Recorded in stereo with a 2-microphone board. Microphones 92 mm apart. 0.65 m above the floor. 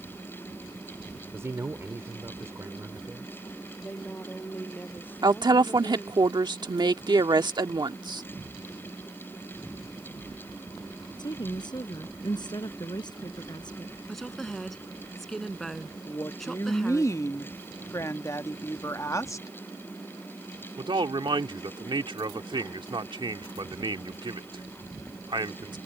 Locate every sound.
1.3 s a man speaking: 30° right (ahead or behind)
3.8 s a woman speaking: 20° left (ahead or behind)
5.2 s a woman speaking: 50° right (ahead or behind)
11.2 s a woman speaking: 50° left (ahead or behind)
14.1 s a woman speaking: 5° left (ahead or behind)
16.1 s a woman speaking: 35° left (ahead or behind)
20.8 s a man speaking: 60° right (ahead or behind)